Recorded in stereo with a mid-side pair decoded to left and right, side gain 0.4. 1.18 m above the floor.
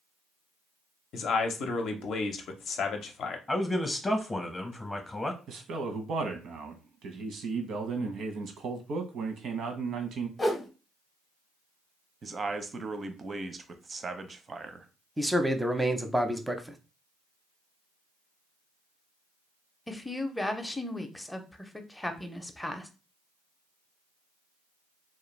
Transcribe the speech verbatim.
His eyes literally blazed with savage fire. I was going to stuff one of them for my collect. This fellow who bought it now, did he see Belden in Haven's Colt book when it came out in nineteen... His eyes literally blazed with savage fire. He surveyed the remains of Bobby's breakfast. A few ravishing weeks of perfect happiness passed.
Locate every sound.
1.1 s a man speaking: 70° left, 0.6 m
3.5 s a man speaking: 30° left, 0.7 m
5.5 s a man speaking: 70° right, 0.7 m
10.4 s a whoosh: 25° left, 0.7 m
12.2 s a man speaking: 35° right, 0.5 m
15.2 s a man speaking: 5° right, 0.5 m
19.9 s a woman speaking: 15° left, 0.5 m